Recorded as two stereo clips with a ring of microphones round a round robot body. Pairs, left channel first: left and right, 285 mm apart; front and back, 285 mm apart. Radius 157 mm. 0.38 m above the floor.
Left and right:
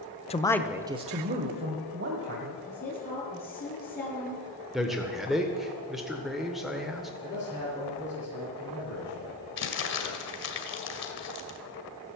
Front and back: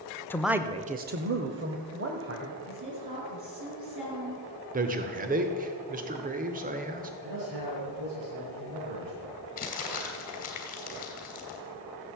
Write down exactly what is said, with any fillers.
To migrate is to move from one part. Is this called the soup center? Does your head ache, Mister Graves? I asked. Let us have, let us select my version.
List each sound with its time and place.
0.3 s a man speaking: 70° left, 0.8 m; by 2.5 s 135° right, 2.5 m
2.6 s a woman speaking: 155° left, 7 m
4.7 s a man speaking: straight behind, 1.2 m
7.2 s a man speaking: 170° left, 7 m
9.6 s crumpling: 65° left, 2.5 m